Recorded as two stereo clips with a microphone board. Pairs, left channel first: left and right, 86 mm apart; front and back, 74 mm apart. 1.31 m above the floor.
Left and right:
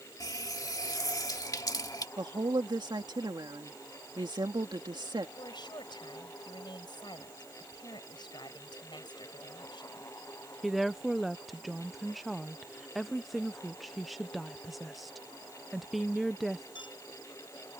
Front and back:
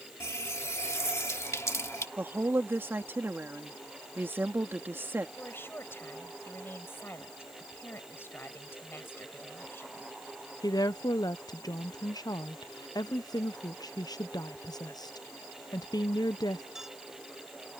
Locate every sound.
0.2 s a running tap: 50° left
2.2 s a woman speaking: 120° right
5.4 s a woman speaking: 60° left
10.6 s a woman speaking: straight ahead
16.8 s a clink: 100° left